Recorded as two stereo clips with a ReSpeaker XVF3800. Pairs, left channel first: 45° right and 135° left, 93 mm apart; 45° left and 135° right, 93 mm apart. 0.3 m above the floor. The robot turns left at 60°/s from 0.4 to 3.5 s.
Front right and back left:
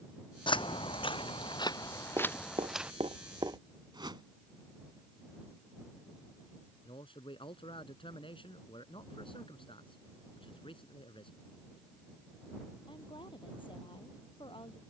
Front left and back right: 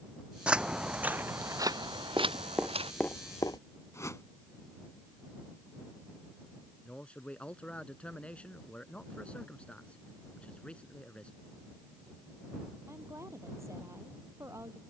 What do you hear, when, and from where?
0.5 s footsteps: 55° right; by 2.9 s 150° right
2.2 s dripping: 175° left; by 3.6 s 95° left
3.9 s a whoosh: 105° left
6.8 s a man speaking: 30° right
12.9 s a woman speaking: 75° right